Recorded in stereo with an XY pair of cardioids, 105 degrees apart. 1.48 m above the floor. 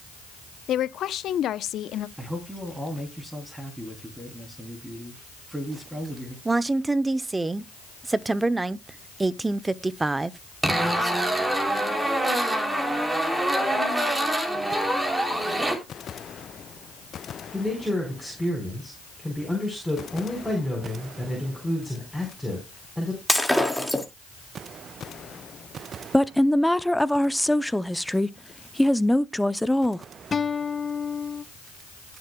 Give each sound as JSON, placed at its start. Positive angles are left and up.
{"t": 0.7, "sound": "a woman speaking", "azimuth_deg": 65, "distance_m": 0.7}
{"t": 2.2, "sound": "a man speaking", "azimuth_deg": -10, "distance_m": 3.0}
{"t": 6.5, "sound": "a woman speaking", "azimuth_deg": -20, "distance_m": 0.7}
{"t": 10.6, "sound": "a zipper", "azimuth_deg": -15, "distance_m": 3.0}
{"t": 17.5, "sound": "a man speaking", "azimuth_deg": 0, "distance_m": 4.5}
{"t": 23.3, "sound": "breaking glass", "azimuth_deg": 0, "distance_m": 2.0}
{"t": 26.1, "sound": "a woman speaking", "azimuth_deg": 0, "distance_m": 0.6}
{"t": 30.3, "sound": "a guitar", "azimuth_deg": 30, "distance_m": 0.9}